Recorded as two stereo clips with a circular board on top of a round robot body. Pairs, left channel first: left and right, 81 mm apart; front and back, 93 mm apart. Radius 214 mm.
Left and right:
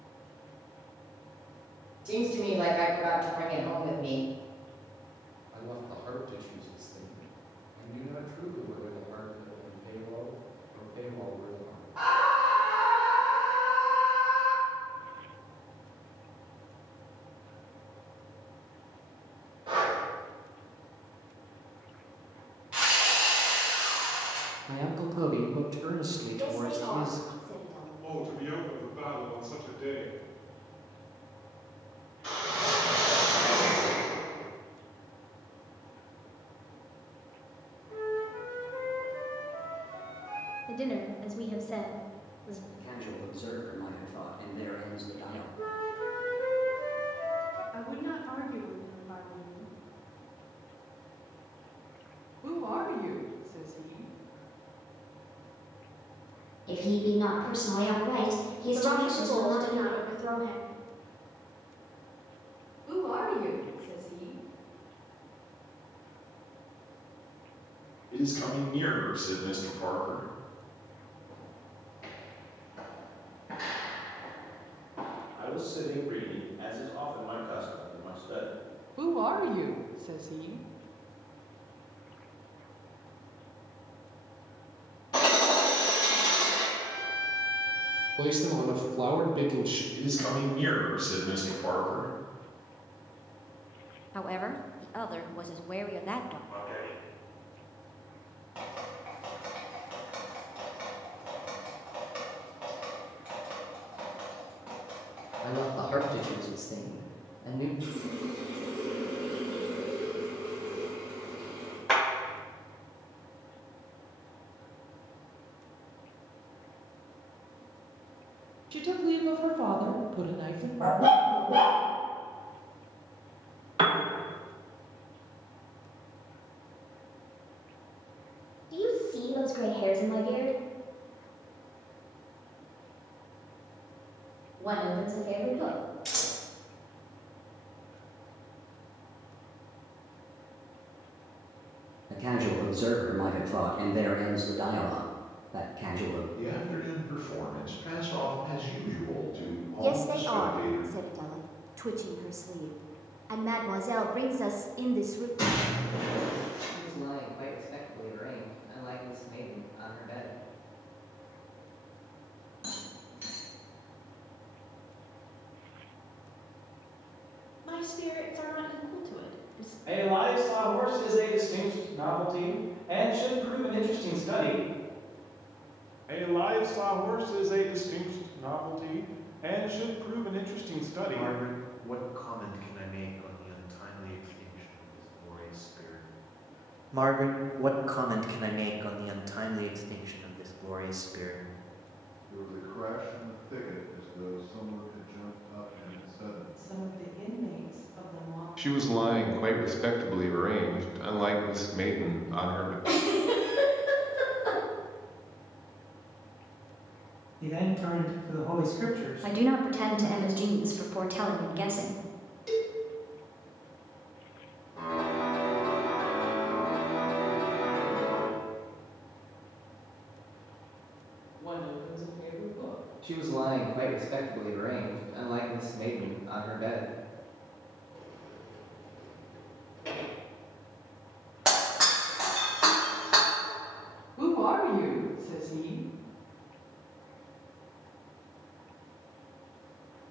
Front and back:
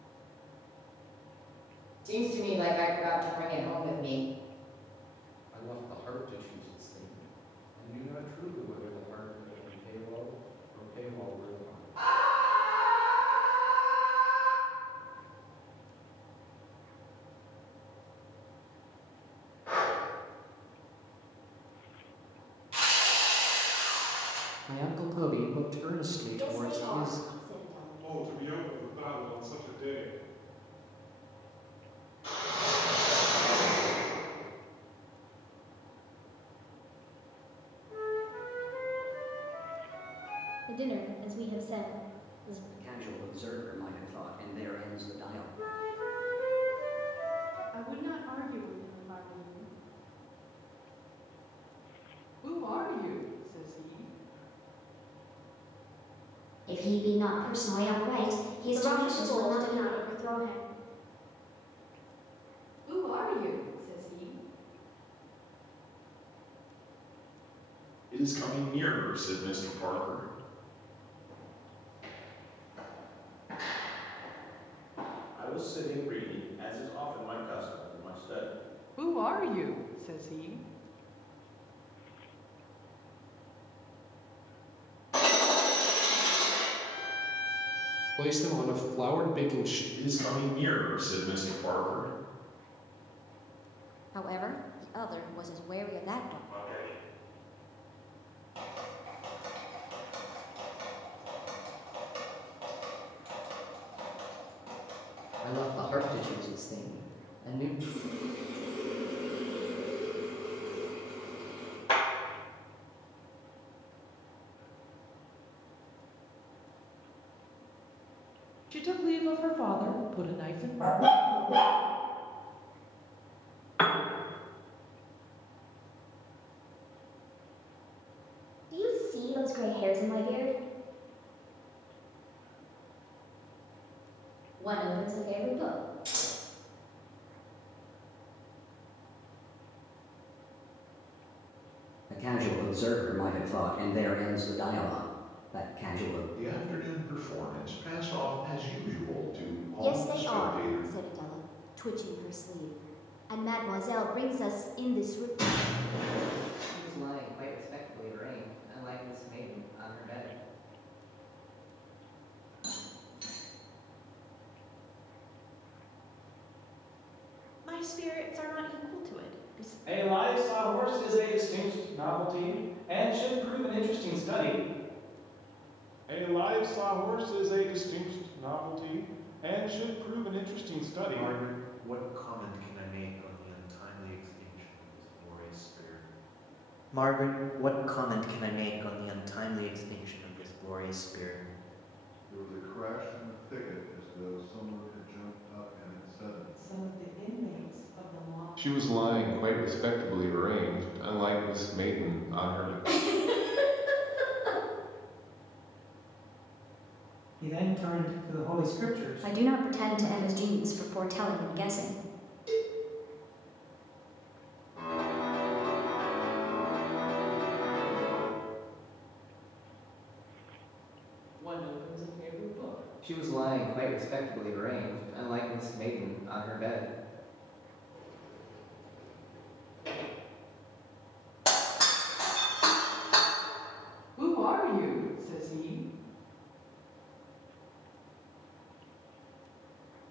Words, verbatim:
Seems to me like I forgot to bring it home with me. I left the heart to choose its theme. I knew not truly whether the heart may be pale or pale all were the heart. My Uncle Toby looked earnestly yes, towards his... said Don. Oh, to be out of the battle on such a day. The dinner, as we have said, was... The casual observer might have thought, and there ends the dialogue. I would not argue with him if I were you. Who are you? Says he. If he be not personally outright, he is the to be anxious will not, do not overthrow him. Who are you? Says he. It is coming nearer, said Mister Parker. I was sitting reading, as is often my custom, in my study. Who are you? Says he. Place him on a flowered baking sheet. It is coming nearer, said Mister Parker. However, the other was as wary of that dog. Okay. I left the heart to choose its theme. A new... She took leave of her father, put a knife in... Do you see those gray hairs in my beard? One opens a favorite book. A casual observer might have thought, and there ends the dialogue. That casual... The afternoon performance passed off as usual to all yes, the spectators. Yes, they are, said Adela, twitching her sleeve. And Mademoiselle brings us in this room. She was lying quite respectably arrayed, unlike this maiden, on her bed. My spirits are not equal to it. This... A live sawhorse is a distinct novelty, and should prove an interesting study. A live sawhorse is a distinct novelty, and should prove an interesting study. Margaret, what comment can I make on the untimely extinction of this glorious spirit? Margaret, what comment can I make on the untimely extinction of this glorious spirit? There was a crash in the thicket as though someone had jumped up and had said it. Some of the inmates of the mob... She was lying quite respectably arranged, unlike this maiden on her... He then turned to the Holy Scriptures. I do not pretend to Emma's genius for foretelling and guessing. One opens a favorite book. She was lying quite respectably arranged, unlike this maiden on her bed. Who are you? Says he.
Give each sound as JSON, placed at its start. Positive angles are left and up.
{"t": 2.0, "sound": "a woman speaking", "azimuth_deg": -165, "distance_m": 1.8}
{"t": 5.5, "sound": "a man speaking", "azimuth_deg": -65, "distance_m": 1.3}
{"t": 12.0, "sound": "a scream", "azimuth_deg": -170, "distance_m": 1.4}
{"t": 19.7, "sound": "breathing", "azimuth_deg": -75, "distance_m": 0.6}
{"t": 22.7, "sound": "sawing", "azimuth_deg": -165, "distance_m": 1.2}
{"t": 24.7, "sound": "a man speaking", "azimuth_deg": -130, "distance_m": 0.6}
{"t": 26.4, "sound": "a woman speaking", "azimuth_deg": -175, "distance_m": 1.0}
{"t": 28.0, "sound": "a man speaking", "azimuth_deg": -170, "distance_m": 1.8}
{"t": 32.2, "sound": "a whoosh", "azimuth_deg": 10, "distance_m": 1.5}
{"t": 37.9, "sound": "a flute", "azimuth_deg": 95, "distance_m": 1.4}
{"t": 40.7, "sound": "a woman speaking", "azimuth_deg": 175, "distance_m": 0.5}
{"t": 42.7, "sound": "a man speaking", "azimuth_deg": 105, "distance_m": 0.9}
{"t": 45.6, "sound": "a flute", "azimuth_deg": 120, "distance_m": 0.7}
{"t": 47.7, "sound": "a woman speaking", "azimuth_deg": 135, "distance_m": 0.9}
{"t": 52.4, "sound": "a woman speaking", "azimuth_deg": -35, "distance_m": 1.0}
{"t": 56.7, "sound": "a woman speaking", "azimuth_deg": 55, "distance_m": 1.3}
{"t": 58.8, "sound": "a woman speaking", "azimuth_deg": -50, "distance_m": 0.7}
{"t": 62.9, "sound": "a woman speaking", "azimuth_deg": -175, "distance_m": 2.0}
{"t": 68.1, "sound": "a man speaking", "azimuth_deg": 70, "distance_m": 1.7}
{"t": 71.3, "sound": "footsteps", "azimuth_deg": 155, "distance_m": 1.5}
{"t": 75.3, "sound": "a man speaking", "azimuth_deg": -90, "distance_m": 1.2}
{"t": 79.0, "sound": "a woman speaking", "azimuth_deg": -75, "distance_m": 0.5}
{"t": 85.1, "sound": "hammering", "azimuth_deg": 55, "distance_m": 2.0}
{"t": 86.8, "sound": "a violin", "azimuth_deg": 35, "distance_m": 0.9}
{"t": 88.2, "sound": "a man speaking", "azimuth_deg": -90, "distance_m": 0.7}
{"t": 89.9, "sound": "a man speaking", "azimuth_deg": 10, "distance_m": 2.0}
{"t": 94.1, "sound": "a woman speaking", "azimuth_deg": 20, "distance_m": 0.6}
{"t": 96.5, "sound": "a man speaking", "azimuth_deg": 35, "distance_m": 1.1}
{"t": 98.5, "sound": "dripping", "azimuth_deg": -165, "distance_m": 0.8}
{"t": 105.4, "sound": "a man speaking", "azimuth_deg": 45, "distance_m": 0.8}
{"t": 107.8, "sound": "a running tap", "azimuth_deg": -125, "distance_m": 1.2}
{"t": 111.9, "sound": "a clap", "azimuth_deg": 5, "distance_m": 1.7}
{"t": 118.7, "sound": "a woman speaking", "azimuth_deg": -80, "distance_m": 0.6}
{"t": 120.8, "sound": "a dog barking", "azimuth_deg": -100, "distance_m": 1.1}
{"t": 123.8, "sound": "a piano", "azimuth_deg": -75, "distance_m": 0.8}
{"t": 128.7, "sound": "a woman speaking", "azimuth_deg": 120, "distance_m": 0.7}
{"t": 134.6, "sound": "a woman speaking", "azimuth_deg": -150, "distance_m": 1.6}
{"t": 136.1, "sound": "scissors", "azimuth_deg": 175, "distance_m": 1.3}
{"t": 142.1, "sound": "a man speaking", "azimuth_deg": -55, "distance_m": 0.6}
{"t": 146.3, "sound": "a man speaking", "azimuth_deg": 85, "distance_m": 1.4}
{"t": 149.8, "sound": "a woman speaking", "azimuth_deg": -40, "distance_m": 0.6}
{"t": 155.4, "sound": "a splash", "azimuth_deg": 50, "distance_m": 2.0}
{"t": 156.7, "sound": "a man speaking", "azimuth_deg": 110, "distance_m": 1.4}
{"t": 162.6, "sound": "a rattle", "azimuth_deg": -150, "distance_m": 0.7}
{"t": 167.7, "sound": "a woman speaking", "azimuth_deg": 85, "distance_m": 0.8}
{"t": 169.9, "sound": "a man speaking", "azimuth_deg": -135, "distance_m": 1.5}
{"t": 176.1, "sound": "a man speaking", "azimuth_deg": -145, "distance_m": 0.7}
{"t": 181.1, "sound": "a man speaking", "azimuth_deg": 165, "distance_m": 0.8}
{"t": 186.9, "sound": "a man speaking", "azimuth_deg": -45, "distance_m": 0.7}
{"t": 192.3, "sound": "a man speaking", "azimuth_deg": -75, "distance_m": 1.2}
{"t": 196.6, "sound": "a woman speaking", "azimuth_deg": -10, "distance_m": 1.3}
{"t": 198.6, "sound": "a man speaking", "azimuth_deg": -170, "distance_m": 0.8}
{"t": 202.8, "sound": "a giggle", "azimuth_deg": 50, "distance_m": 2.0}
{"t": 207.4, "sound": "a man speaking", "azimuth_deg": -140, "distance_m": 1.8}
{"t": 209.2, "sound": "a woman speaking", "azimuth_deg": -140, "distance_m": 0.8}
{"t": 212.5, "sound": "a cowbell", "azimuth_deg": 180, "distance_m": 1.3}
{"t": 214.8, "sound": "a piano", "azimuth_deg": 45, "distance_m": 1.9}
{"t": 221.4, "sound": "a woman speaking", "azimuth_deg": 105, "distance_m": 1.4}
{"t": 223.0, "sound": "a man speaking", "azimuth_deg": -100, "distance_m": 0.6}
{"t": 227.9, "sound": "a sliding door", "azimuth_deg": 35, "distance_m": 0.7}
{"t": 231.4, "sound": "breaking glass", "azimuth_deg": -15, "distance_m": 0.5}
{"t": 234.2, "sound": "a woman speaking", "azimuth_deg": 50, "distance_m": 0.9}